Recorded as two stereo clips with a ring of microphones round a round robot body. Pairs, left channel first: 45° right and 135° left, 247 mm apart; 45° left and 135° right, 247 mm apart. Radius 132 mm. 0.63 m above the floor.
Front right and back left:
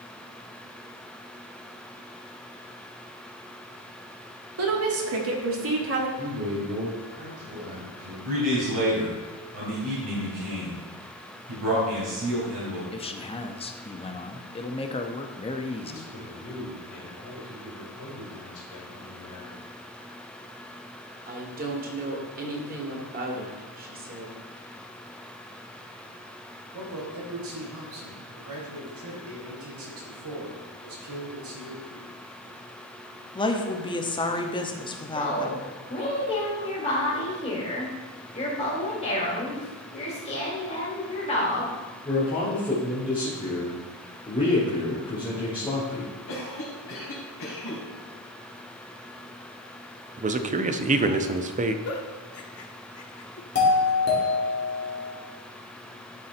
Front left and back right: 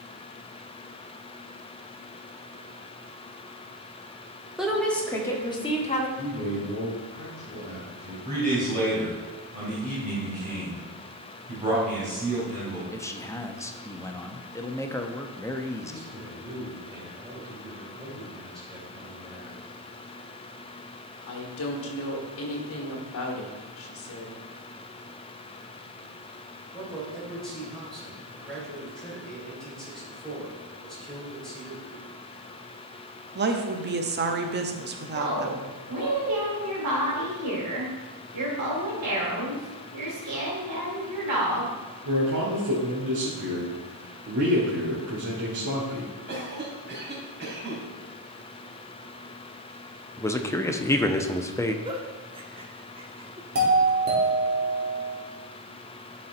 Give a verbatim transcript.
Little Miss Cricket received how... Three days later, on the evening he came, he brought me a sealed envelope. If she has, he went on, it'll make our work very easy. I don't know anything about it, she said. Corporal Edward C. Thompson, graduate of Trinity in eighteen sixty-four, was killed in Seawood. Life would be a sorry business without them. Lay down your body here, your bow and arrows, your skin and your dog. Whereupon the footman disappeared, reappeared, presenting Sloppy. There was a curious eagerness in his face.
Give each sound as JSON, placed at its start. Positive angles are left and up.
{"t": 4.6, "sound": "a woman speaking", "azimuth_deg": 140, "distance_m": 1.6}
{"t": 6.2, "sound": "a man speaking", "azimuth_deg": 100, "distance_m": 3.0}
{"t": 8.2, "sound": "a man speaking", "azimuth_deg": 160, "distance_m": 3.5}
{"t": 12.9, "sound": "a man speaking", "azimuth_deg": -20, "distance_m": 0.7}
{"t": 15.9, "sound": "a man speaking", "azimuth_deg": -60, "distance_m": 3.5}
{"t": 21.3, "sound": "a woman speaking", "azimuth_deg": 80, "distance_m": 1.7}
{"t": 26.7, "sound": "a man speaking", "azimuth_deg": 135, "distance_m": 3.5}
{"t": 33.4, "sound": "a woman speaking", "azimuth_deg": -110, "distance_m": 0.9}
{"t": 35.1, "sound": "a woman speaking", "azimuth_deg": -110, "distance_m": 3.5}
{"t": 42.0, "sound": "a man speaking", "azimuth_deg": -115, "distance_m": 2.0}
{"t": 46.3, "sound": "a cough", "azimuth_deg": -85, "distance_m": 4.0}
{"t": 50.2, "sound": "a man speaking", "azimuth_deg": 115, "distance_m": 0.6}
{"t": 51.9, "sound": "a giggle", "azimuth_deg": -65, "distance_m": 1.0}
{"t": 53.5, "sound": "a doorbell", "azimuth_deg": -90, "distance_m": 2.0}